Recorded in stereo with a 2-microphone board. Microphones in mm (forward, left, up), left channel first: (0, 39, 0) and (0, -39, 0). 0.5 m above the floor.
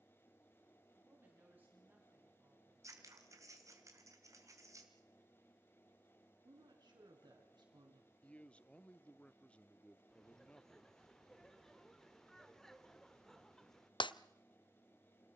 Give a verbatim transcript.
The woman noticed nothing odd about it. "We're not sure of that," responded. He is only the representative of another.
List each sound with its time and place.
0.9 s a woman speaking: 25° right (ahead or behind), 4 m
2.8 s scissors: 45° right (ahead or behind), 2.5 m
6.4 s a woman speaking: 70° right (ahead or behind), 5.5 m
8.2 s a man speaking: 15° left (ahead or behind), 0.7 m
10.1 s laughter: 5° left (ahead or behind), 1.3 m
14.0 s breaking glass: 85° left, 0.6 m